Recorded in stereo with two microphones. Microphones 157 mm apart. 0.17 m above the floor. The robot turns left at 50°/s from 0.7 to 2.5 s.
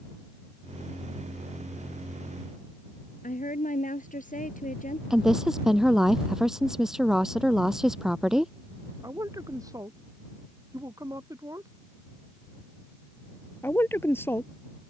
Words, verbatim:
I heard my master say to a gentleman. And this has been her life ever since Mister Rossiter lost his property? I want to consult. You will come up at once? I want to consult.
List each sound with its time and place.
3.2 s a woman speaking: 55° left (ahead or behind)
5.1 s a woman speaking: 5° right (ahead or behind)
9.0 s a man speaking: 20° right (ahead or behind)
13.6 s a man speaking: 15° left (ahead or behind)